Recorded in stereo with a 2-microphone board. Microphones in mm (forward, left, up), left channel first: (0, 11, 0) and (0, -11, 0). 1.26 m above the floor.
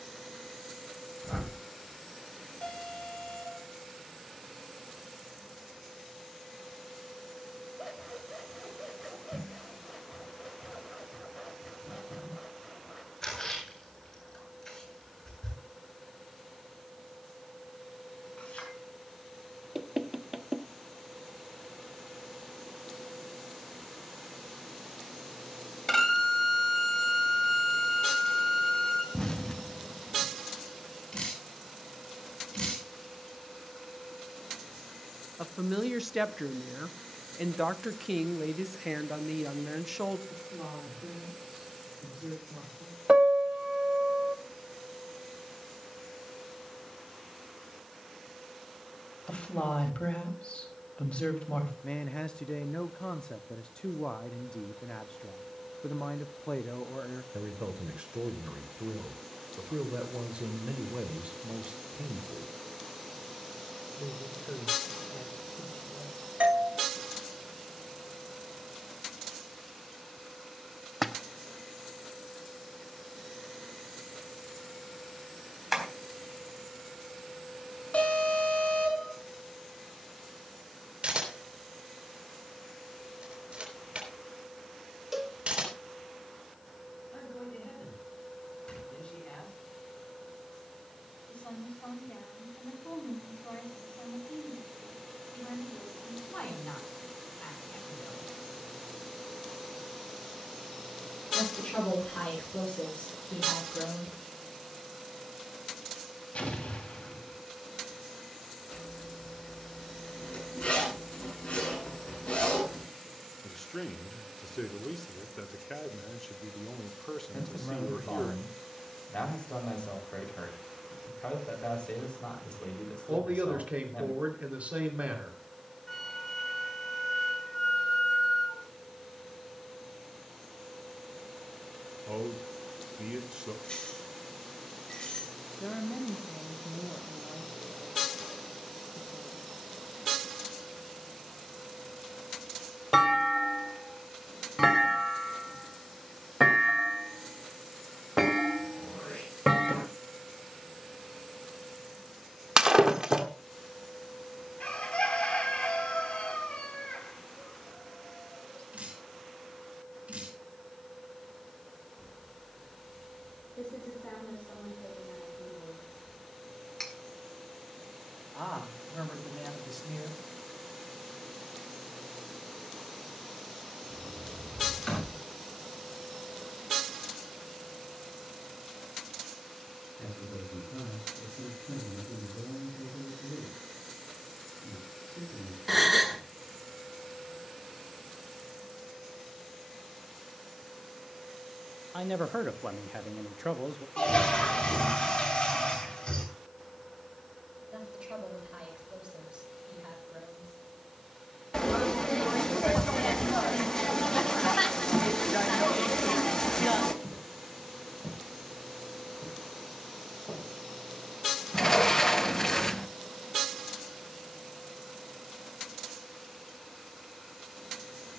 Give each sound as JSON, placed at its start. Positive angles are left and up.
{"t": 1.2, "sound": "a whoosh", "side_deg": -10, "distance_m": 1.9}
{"t": 2.6, "sound": "an alarm", "side_deg": 65, "distance_m": 7.0}
{"t": 7.8, "sound": "scissors", "side_deg": 5, "distance_m": 2.5}
{"t": 13.2, "sound": "a splash", "side_deg": 20, "distance_m": 7.5}
{"t": 18.4, "sound": "a clink", "side_deg": 80, "distance_m": 7.0}
{"t": 19.8, "sound": "knocking", "side_deg": -10, "distance_m": 0.7}
{"t": 25.9, "sound": "a violin", "side_deg": 25, "distance_m": 2.5}
{"t": 29.1, "sound": "an explosion", "side_deg": 25, "distance_m": 0.5}
{"t": 31.1, "sound": "dripping", "side_deg": 30, "distance_m": 9.5}
{"t": 35.4, "sound": "a woman speaking", "side_deg": -15, "distance_m": 0.6}
{"t": 40.3, "sound": "a woman speaking", "side_deg": -30, "distance_m": 1.9}
{"t": 43.1, "sound": "a piano", "side_deg": -55, "distance_m": 1.0}
{"t": 49.3, "sound": "a woman speaking", "side_deg": 60, "distance_m": 2.5}
{"t": 51.8, "sound": "a man speaking", "side_deg": 40, "distance_m": 0.6}
{"t": 57.3, "sound": "a man speaking", "side_deg": -55, "distance_m": 1.1}
{"t": 64.0, "sound": "a man speaking", "side_deg": 65, "distance_m": 1.6}
{"t": 66.4, "sound": "a doorbell", "side_deg": -80, "distance_m": 2.0}
{"t": 71.0, "sound": "a splash", "side_deg": 10, "distance_m": 0.7}
{"t": 75.7, "sound": "tapping", "side_deg": 5, "distance_m": 3.5}
{"t": 77.9, "sound": "an alarm", "side_deg": 75, "distance_m": 7.5}
{"t": 81.0, "sound": "a camera shutter", "side_deg": -50, "distance_m": 3.5}
{"t": 85.1, "sound": "a cowbell", "side_deg": -20, "distance_m": 0.6}
{"t": 87.1, "sound": "a man speaking", "side_deg": 50, "distance_m": 8.5}
{"t": 88.7, "sound": "snoring", "side_deg": 40, "distance_m": 8.5}
{"t": 91.3, "sound": "a woman speaking", "side_deg": 75, "distance_m": 4.0}
{"t": 96.3, "sound": "a woman speaking", "side_deg": 85, "distance_m": 5.0}
{"t": 101.3, "sound": "a woman speaking", "side_deg": 75, "distance_m": 9.0}
{"t": 106.3, "sound": "an explosion", "side_deg": 65, "distance_m": 2.5}
{"t": 108.7, "sound": "a zipper", "side_deg": 60, "distance_m": 8.0}
{"t": 113.4, "sound": "a man speaking", "side_deg": 5, "distance_m": 1.2}
{"t": 117.3, "sound": "a man speaking", "side_deg": 60, "distance_m": 3.0}
{"t": 123.1, "sound": "a man speaking", "side_deg": -75, "distance_m": 3.0}
{"t": 125.9, "sound": "a flute", "side_deg": 5, "distance_m": 6.0}
{"t": 132.1, "sound": "a man speaking", "side_deg": -35, "distance_m": 1.6}
{"t": 133.6, "sound": "keys jangling", "side_deg": 50, "distance_m": 4.0}
{"t": 135.6, "sound": "a woman speaking", "side_deg": 25, "distance_m": 1.2}
{"t": 142.9, "sound": "a clunk", "side_deg": 0, "distance_m": 2.5}
{"t": 148.7, "sound": "throat clearing", "side_deg": 80, "distance_m": 7.5}
{"t": 152.6, "sound": "breaking glass", "side_deg": -25, "distance_m": 1.3}
{"t": 154.6, "sound": "a bird", "side_deg": 70, "distance_m": 1.6}
{"t": 158.7, "sound": "dripping", "side_deg": -85, "distance_m": 5.5}
{"t": 162.0, "sound": "typing on a keyboard", "side_deg": 70, "distance_m": 5.0}
{"t": 166.8, "sound": "cutlery clinking", "side_deg": 10, "distance_m": 1.9}
{"t": 168.3, "sound": "a man speaking", "side_deg": -5, "distance_m": 3.0}
{"t": 173.9, "sound": "a sliding door", "side_deg": 30, "distance_m": 7.0}
{"t": 180.0, "sound": "a man speaking", "side_deg": 50, "distance_m": 8.0}
{"t": 185.7, "sound": "a gasp", "side_deg": 0, "distance_m": 1.3}
{"t": 191.9, "sound": "a man speaking", "side_deg": -10, "distance_m": 0.7}
{"t": 194.0, "sound": "a toilet flushing", "side_deg": 55, "distance_m": 4.0}
{"t": 197.7, "sound": "a woman speaking", "side_deg": -50, "distance_m": 6.5}
{"t": 201.5, "sound": "frying", "side_deg": 35, "distance_m": 1.1}
{"t": 207.0, "sound": "footsteps", "side_deg": 50, "distance_m": 7.5}
{"t": 211.5, "sound": "a sliding door", "side_deg": 15, "distance_m": 0.6}